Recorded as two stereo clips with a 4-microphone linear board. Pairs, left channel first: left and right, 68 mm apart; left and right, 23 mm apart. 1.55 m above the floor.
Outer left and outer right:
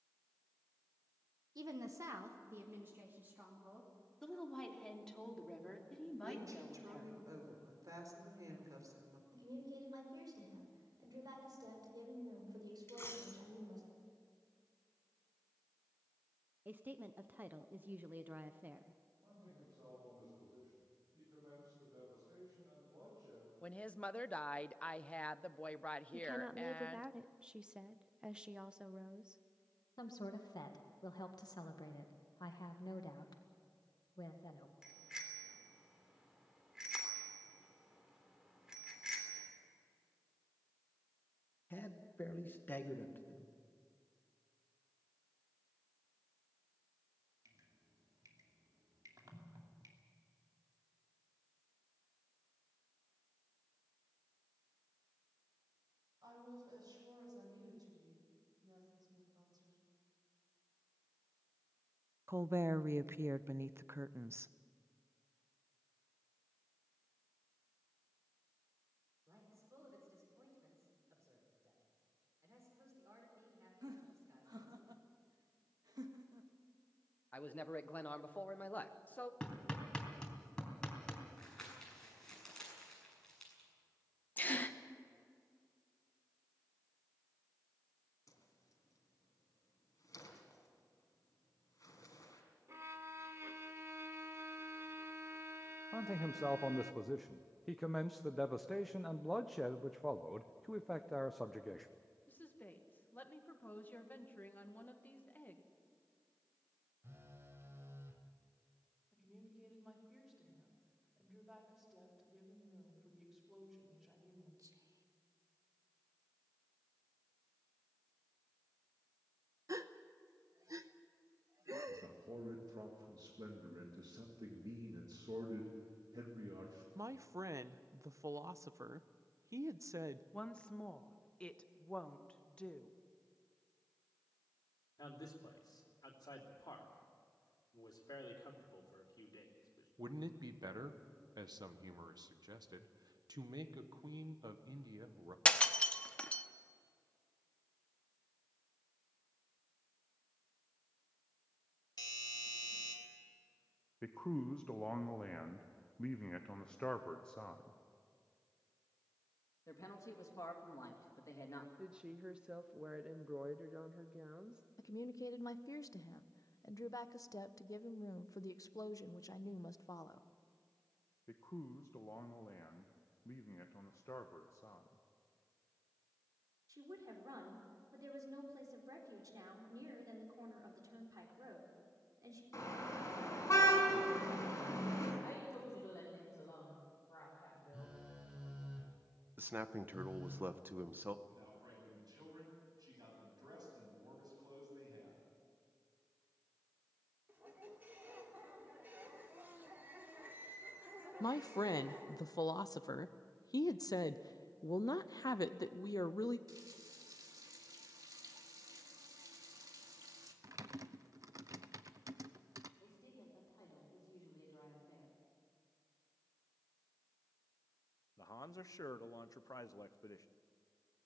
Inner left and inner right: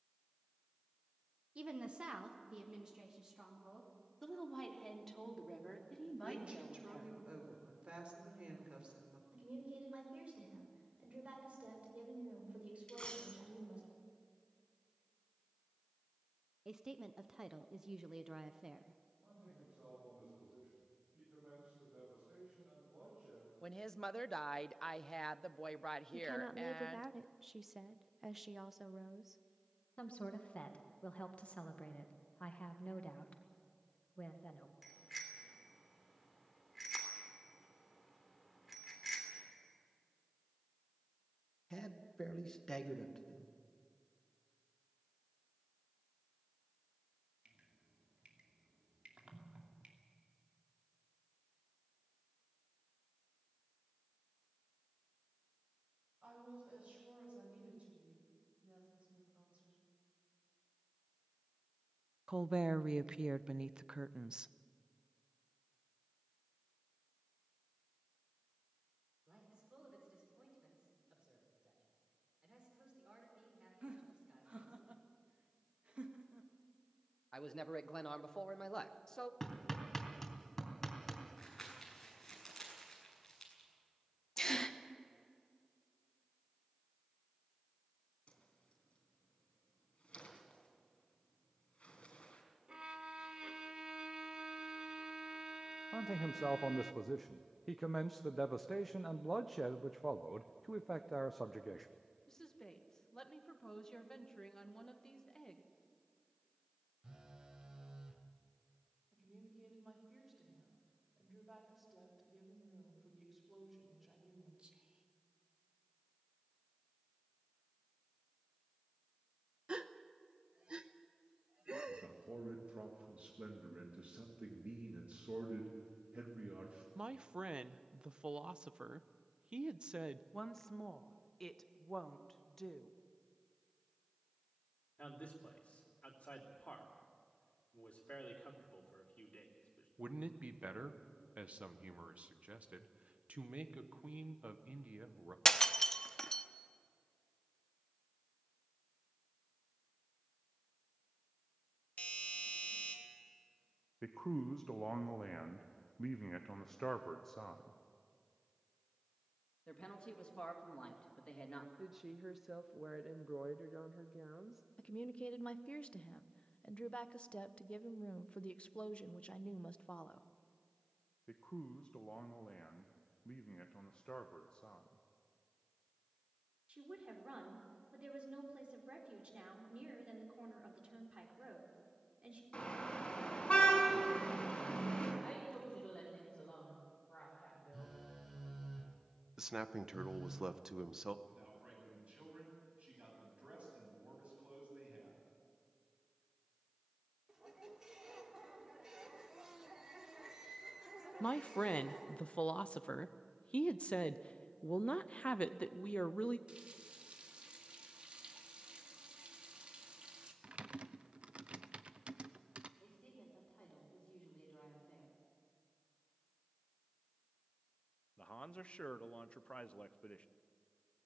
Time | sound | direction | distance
1.6 | a woman speaking | 65° right (ahead or behind) | 1.3 m
4.2 | a woman speaking | 10° left (ahead or behind) | 3 m
6.2 | a woman speaking | 60° right (ahead or behind) | 4.5 m
9.3 | a woman speaking | 80° right | 6 m
12.9 | a dropped coin | 40° left (ahead or behind) | 2 m
16.6 | a woman speaking | 30° right (ahead or behind) | 0.7 m
19.2 | a man speaking | 60° right (ahead or behind) | 9.5 m
23.6 | a woman speaking | 20° left (ahead or behind) | 0.6 m
26.1 | a woman speaking | 15° right (ahead or behind) | 0.6 m
30.0 | a woman speaking | 80° left | 1.7 m
34.8 | a bicycle bell | 10° right (ahead or behind) | 3 m
41.7 | a man speaking | 30° left (ahead or behind) | 1.7 m
47.5 | dripping | 65° right (ahead or behind) | 2.5 m
56.2 | a woman speaking | 80° right | 9.5 m
62.3 | a woman speaking | 40° right (ahead or behind) | 0.5 m
69.3 | a man speaking | 50° right (ahead or behind) | 6 m
73.8 | laughter | 70° right (ahead or behind) | 2.0 m
77.3 | a man speaking | 25° left (ahead or behind) | 1.0 m
79.4 | hammering | 15° left (ahead or behind) | 3 m
81.4 | crumpling | 10° left (ahead or behind) | 7.5 m
84.4 | a gasp | 25° left (ahead or behind) | 0.9 m
88.3 | a whoosh | 55° left (ahead or behind) | 3.5 m
92.7 | a violin | 40° right (ahead or behind) | 0.9 m
95.9 | a man speaking | centre (ahead or behind) | 0.6 m
102.3 | a woman speaking | 30° left (ahead or behind) | 1.8 m
107.0 | a phone buzzing | 40° right (ahead or behind) | 1.8 m
109.1 | a woman speaking | 5° right (ahead or behind) | 6 m
114.6 | whispering | 60° right (ahead or behind) | 2.5 m
119.7 | a gasp | 55° right (ahead or behind) | 0.8 m
121.9 | a man speaking | 85° right | 2.0 m
127.0 | a man speaking | 50° right (ahead or behind) | 0.6 m
130.3 | a woman speaking | 15° left (ahead or behind) | 1.0 m
135.0 | a man speaking | 80° left | 3 m
140.0 | a man speaking | 85° right | 1.2 m
145.4 | breaking glass | 15° left (ahead or behind) | 1.0 m
152.0 | a doorbell | 85° left | 2.5 m
154.0 | a man speaking | 15° left (ahead or behind) | 0.9 m
159.7 | a woman speaking | 55° left (ahead or behind) | 2.5 m
161.8 | a woman speaking | 15° right (ahead or behind) | 0.8 m
164.8 | a woman speaking | 60° left (ahead or behind) | 0.8 m
171.3 | a man speaking | 45° left (ahead or behind) | 1.0 m
176.7 | a woman speaking | 60° right (ahead or behind) | 4 m
182.5 | a car horn | 45° left (ahead or behind) | 6 m
185.2 | a woman speaking | 50° left (ahead or behind) | 5 m
187.7 | a phone buzzing | 15° right (ahead or behind) | 4.5 m
189.4 | a man speaking | 30° right (ahead or behind) | 0.9 m
191.2 | a man speaking | 75° right (ahead or behind) | 9 m
197.3 | a squeak | 30° right (ahead or behind) | 2.5 m
201.2 | a man speaking | 65° left (ahead or behind) | 0.6 m
206.5 | a running tap | 65° right (ahead or behind) | 2.0 m
210.4 | typing on a keyboard | 55° right (ahead or behind) | 0.7 m
212.8 | a woman speaking | 55° left (ahead or behind) | 5 m
218.2 | a man speaking | 60° left (ahead or behind) | 0.7 m